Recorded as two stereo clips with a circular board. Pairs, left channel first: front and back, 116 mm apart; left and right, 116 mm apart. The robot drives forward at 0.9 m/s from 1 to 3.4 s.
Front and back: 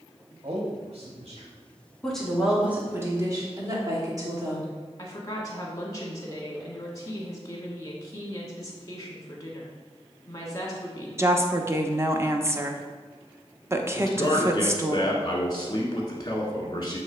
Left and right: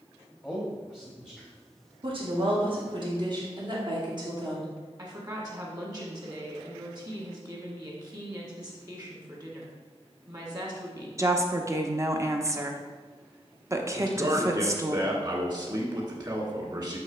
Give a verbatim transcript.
Oh, was it Mister Put in a well-buttered pudding dish and let bake until done. I forgot to have luncheon today, and your tea has given me a keen anticipation for dinner. My zest would be... Jasper gave no answer, but kicked a footstool. Against that, I will sleep with the telephone. Mercy.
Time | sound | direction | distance
0.4 | a man speaking | 165° left | 0.9 m
2.0 | a woman speaking | 80° right | 1.7 m
5.0 | a woman speaking | 50° right | 1.5 m
11.2 | a woman speaking | 130° right | 0.6 m
14.0 | a man speaking | 45° right | 1.5 m